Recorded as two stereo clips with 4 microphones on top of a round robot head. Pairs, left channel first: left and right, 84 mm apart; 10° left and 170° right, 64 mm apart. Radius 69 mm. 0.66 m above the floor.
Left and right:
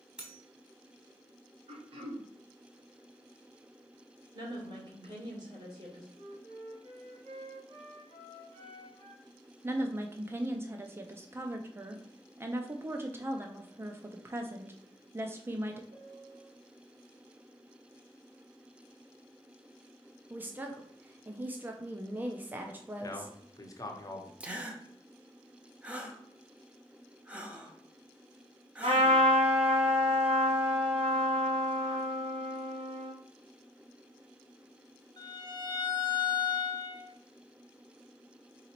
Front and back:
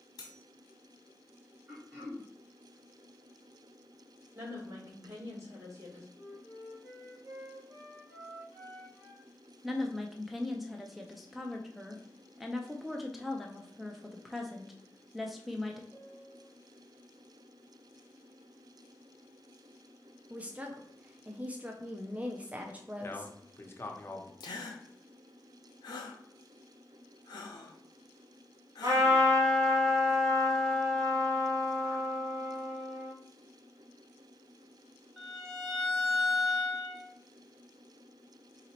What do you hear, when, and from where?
0.2 s cutlery clinking: 10° right, 1.5 m
1.7 s throat clearing: 100° right, 1.3 m
4.3 s a woman speaking: 125° right, 2.5 m
6.1 s a flute: 95° right, 1.9 m
9.6 s a woman speaking: 85° right, 0.5 m
15.9 s a piano: 105° right, 2 m
20.3 s a woman speaking: 130° right, 0.5 m
23.0 s a man speaking: 50° left, 0.9 m
24.4 s a gasp: 15° right, 0.7 m
28.8 s a trumpet: 115° right, 0.8 m
35.2 s a violin: 95° left, 1.4 m